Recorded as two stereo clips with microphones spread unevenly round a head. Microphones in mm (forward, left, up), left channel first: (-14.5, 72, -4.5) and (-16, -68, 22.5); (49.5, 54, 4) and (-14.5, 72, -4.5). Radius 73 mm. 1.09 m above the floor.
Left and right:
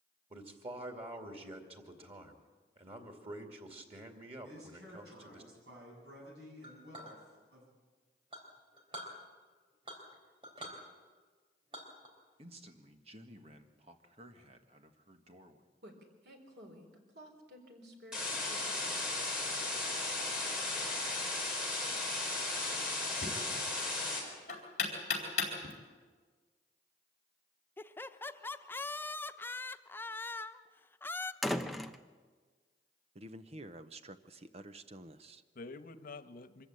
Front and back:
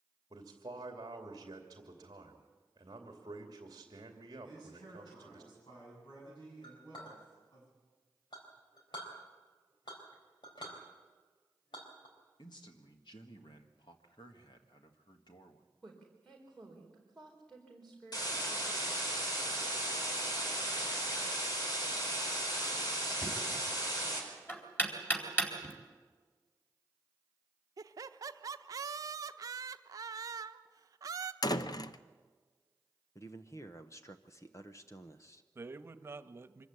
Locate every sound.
0.3 s a man speaking: 145° right, 2.5 m
4.4 s a man speaking: 70° right, 9.5 m
6.6 s a clink: 35° right, 4 m
12.4 s a man speaking: 35° right, 1.6 m
15.8 s a woman speaking: 105° right, 4 m
18.1 s a hiss: 5° right, 5 m
23.2 s knocking: 40° left, 4.5 m
27.8 s laughter: 160° left, 0.9 m
31.4 s a door slam: straight ahead, 0.7 m
33.1 s a man speaking: 55° right, 0.9 m
35.5 s a man speaking: 110° left, 1.1 m